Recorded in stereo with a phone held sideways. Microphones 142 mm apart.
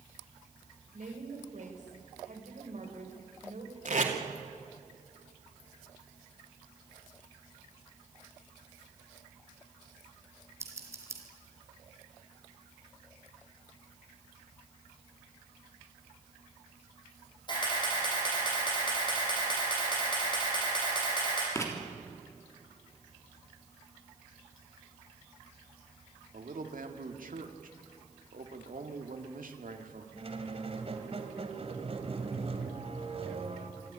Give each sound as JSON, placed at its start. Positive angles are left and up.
{"t": 0.9, "sound": "a woman speaking", "side_deg": -60, "distance_m": 4.0}
{"t": 3.9, "sound": "tape being pulled", "side_deg": -65, "distance_m": 2.5}
{"t": 10.6, "sound": "scissors", "side_deg": -20, "distance_m": 3.5}
{"t": 17.5, "sound": "a camera shutter", "side_deg": 35, "distance_m": 8.5}
{"t": 21.6, "sound": "writing", "side_deg": 20, "distance_m": 3.0}
{"t": 26.3, "sound": "a man speaking", "side_deg": -75, "distance_m": 2.0}
{"t": 30.2, "sound": "a squeak", "side_deg": -45, "distance_m": 2.5}